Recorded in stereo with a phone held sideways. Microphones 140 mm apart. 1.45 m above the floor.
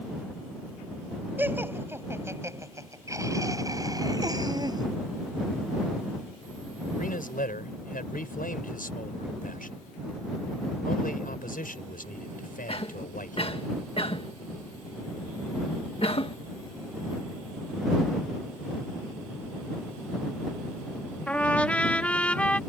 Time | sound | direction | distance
1.4 | laughter | 15° right (ahead or behind) | ?
7.0 | a man speaking | 85° left | ?
12.7 | a cough | 45° left (ahead or behind) | ?
21.3 | a trumpet | 10° left (ahead or behind) | ?